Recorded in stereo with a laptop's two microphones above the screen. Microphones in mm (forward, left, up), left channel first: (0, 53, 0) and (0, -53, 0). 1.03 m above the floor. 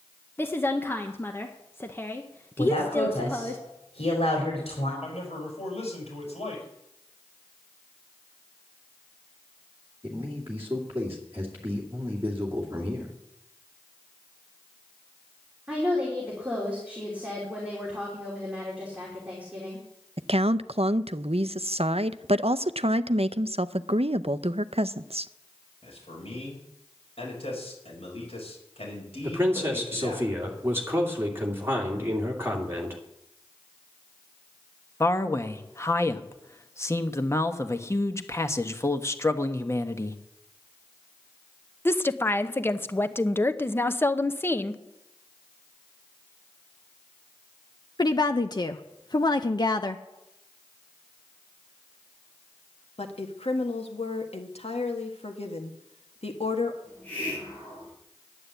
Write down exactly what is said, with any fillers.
This is unkind, Mother, said Harry. Do you still protest, suppose... he allowed her to twine... I've never before listened to its like. It may be so placed as to be only visible from here. I know they need the clothes, she had said when they were talking over the matter just after Thanksgiving. The Count clung to Louisa's side, but also tried to make himself agreeable to her cousins. As for me, Anytus and Meletus can indeed... The Princess Sophia was closely confined in her convent. Far away, high up, seemed the mouth of a huge passage full of struggling humanity. This defiance against wet and dirt is now seldom seen. Pretty badly, too, from what I can gather. But if criminals were entirely forgiven, the order...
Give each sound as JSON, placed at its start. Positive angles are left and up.
{"t": 0.4, "sound": "a woman speaking", "side_deg": 20, "distance_m": 0.8}
{"t": 2.6, "sound": "a man speaking", "side_deg": 80, "distance_m": 3.5}
{"t": 5.0, "sound": "a man speaking", "side_deg": 80, "distance_m": 7.0}
{"t": 10.0, "sound": "a man speaking", "side_deg": -25, "distance_m": 2.5}
{"t": 15.7, "sound": "a woman speaking", "side_deg": -10, "distance_m": 2.5}
{"t": 20.2, "sound": "a woman speaking", "side_deg": -70, "distance_m": 0.5}
{"t": 25.8, "sound": "a man speaking", "side_deg": 70, "distance_m": 5.5}
{"t": 29.2, "sound": "a man speaking", "side_deg": -20, "distance_m": 2.5}
{"t": 35.0, "sound": "a man speaking", "side_deg": 25, "distance_m": 1.2}
{"t": 41.9, "sound": "a woman speaking", "side_deg": 20, "distance_m": 0.8}
{"t": 48.0, "sound": "a woman speaking", "side_deg": 40, "distance_m": 0.6}
{"t": 53.0, "sound": "a woman speaking", "side_deg": 75, "distance_m": 1.6}
{"t": 56.8, "sound": "a hiss", "side_deg": 20, "distance_m": 8.0}